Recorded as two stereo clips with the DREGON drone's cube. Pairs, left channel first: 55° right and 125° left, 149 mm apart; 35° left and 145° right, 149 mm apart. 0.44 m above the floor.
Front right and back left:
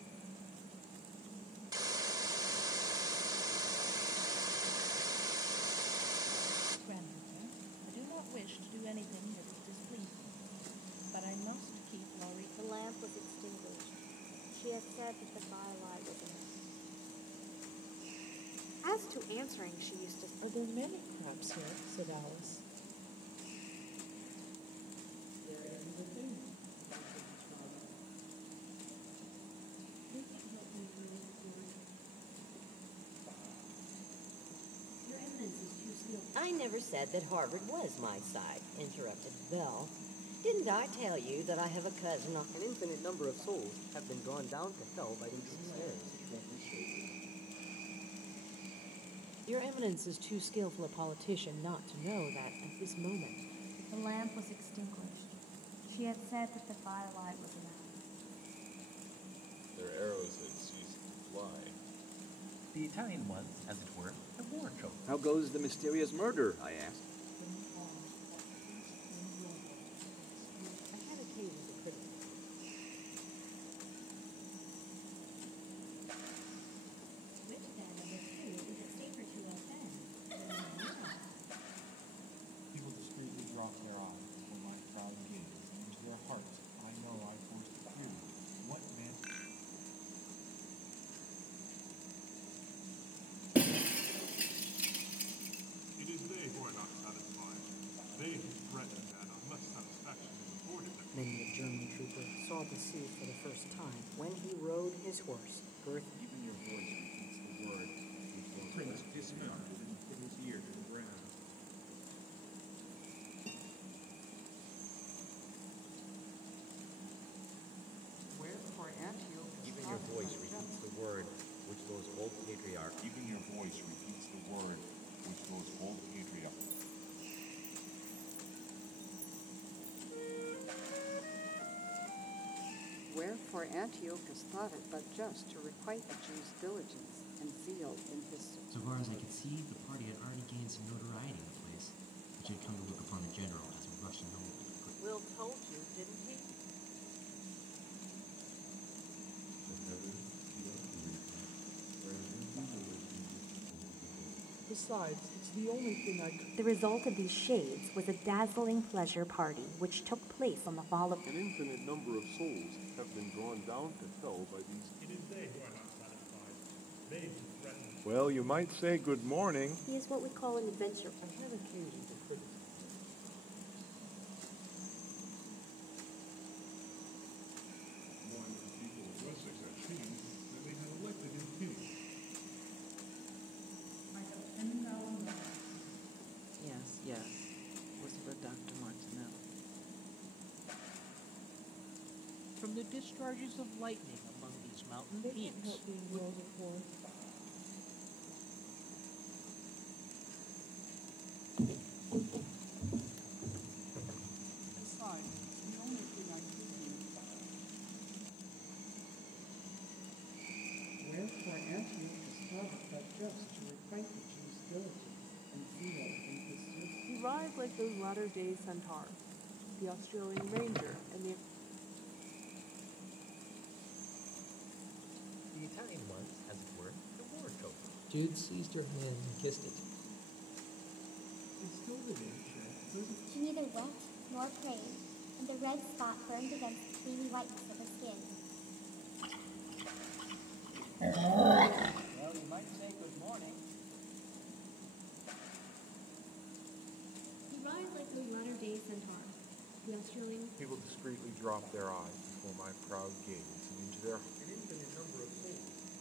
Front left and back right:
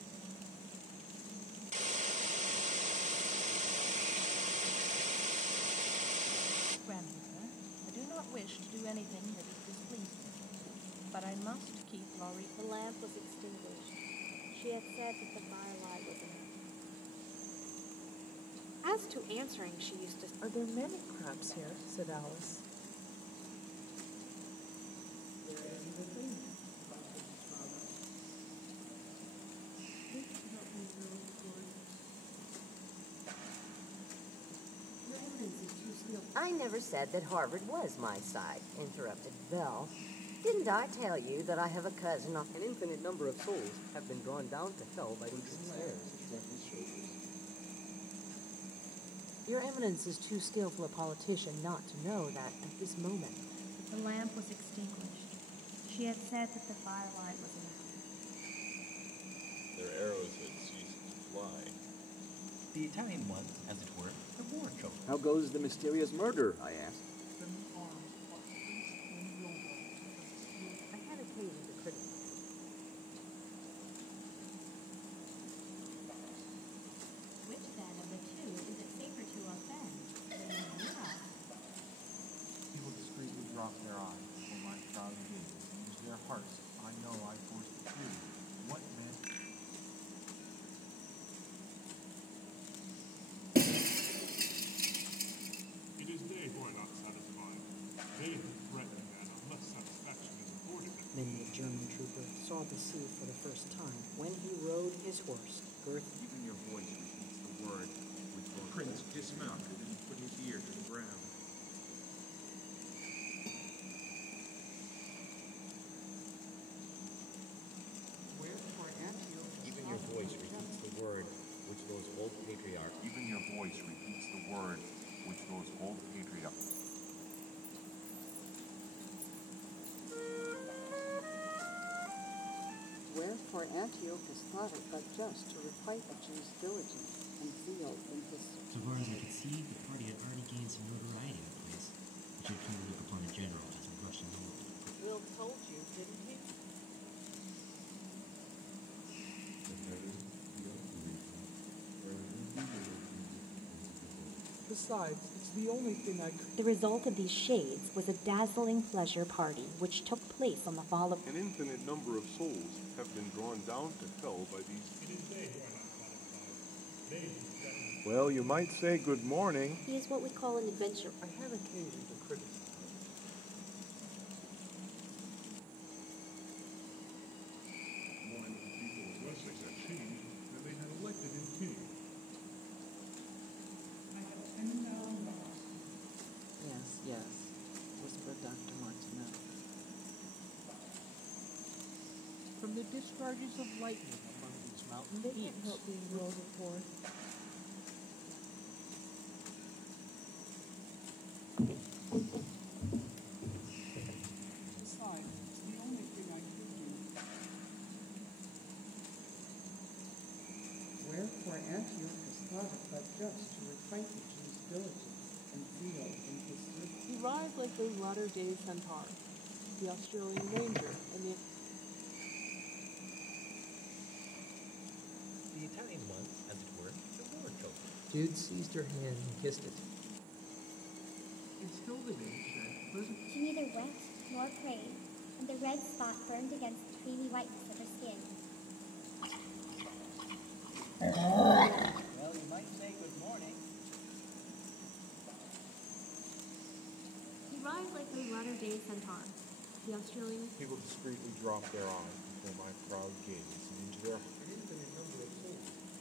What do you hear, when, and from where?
1.7 s a hiss: 175° right, 1.3 m
6.9 s a woman speaking: 120° left, 2.5 m
12.6 s a woman speaking: 175° left, 1.1 m
18.8 s a woman speaking: 115° right, 1.4 m
20.4 s a woman speaking: 105° left, 1.8 m
25.4 s a woman speaking: 110° left, 6 m
30.1 s a woman speaking: 110° left, 7 m
35.0 s a woman speaking: 150° left, 7 m
36.4 s a woman speaking: 150° left, 1.3 m
42.5 s a man speaking: 15° right, 0.9 m
45.3 s a man speaking: 130° left, 10 m
49.5 s a woman speaking: 160° left, 1.2 m
53.9 s a woman speaking: 165° right, 3.5 m
59.8 s a man speaking: 175° left, 2.5 m
62.7 s a man speaking: 160° right, 3.5 m
65.1 s a man speaking: 30° left, 0.8 m
67.4 s a woman speaking: 145° left, 3 m
70.9 s a man speaking: 150° left, 1.4 m
77.5 s a woman speaking: 130° left, 4 m
80.3 s laughter: 135° right, 9 m
82.7 s a man speaking: 160° left, 3 m
89.2 s a rattle: 140° right, 1.3 m
93.5 s breaking glass: 155° right, 5 m
96.0 s a man speaking: 80° left, 5 m
101.1 s a man speaking: 130° right, 1.5 m
106.2 s a man speaking: 105° left, 4.5 m
108.6 s a man speaking: 125° left, 6 m
113.5 s a guitar: 155° left, 8.5 m
118.3 s a woman speaking: 135° right, 4.5 m
119.6 s a man speaking: 75° left, 5.5 m
123.0 s a man speaking: 140° left, 3 m
126.6 s keys jangling: 55° left, 1.8 m
130.1 s a flute: 70° right, 0.8 m
133.1 s a woman speaking: 35° left, 1.0 m
138.7 s a man speaking: 115° right, 3.5 m
145.0 s a woman speaking: 50° left, 1.4 m
149.6 s a man speaking: 175° right, 8 m
154.7 s a woman speaking: 170° left, 2 m
156.6 s a woman speaking: 170° right, 1.1 m
161.3 s a man speaking: 110° left, 0.9 m
165.0 s a man speaking: 135° right, 8 m
168.1 s a man speaking: 175° right, 0.7 m
169.9 s a woman speaking: 120° right, 1.5 m
171.2 s a man speaking: 120° left, 1.8 m
178.2 s a man speaking: 170° left, 7.5 m
184.1 s a woman speaking: 130° right, 9 m
186.6 s a woman speaking: 160° right, 1.1 m
192.6 s a man speaking: 145° right, 0.7 m
195.2 s a woman speaking: 115° left, 1.9 m
201.6 s footsteps: 160° left, 0.5 m; by 205.5 s 45° left, 2.5 m
204.8 s a woman speaking: 75° left, 3.5 m
211.0 s a woman speaking: 140° left, 9 m
217.1 s a woman speaking: 175° right, 1.0 m
220.4 s knocking: straight behind, 5 m
225.5 s a man speaking: 120° right, 1.6 m
228.1 s a man speaking: 90° right, 1.8 m
231.6 s a man speaking: 130° left, 5.5 m
233.3 s a woman speaking: 75° left, 2 m
239.2 s chewing: 95° left, 4 m
242.1 s a man speaking: 80° left, 2.5 m
247.5 s a woman speaking: 125° left, 4.5 m
250.6 s a man speaking: 155° right, 1.5 m
254.4 s a man speaking: 135° right, 6.5 m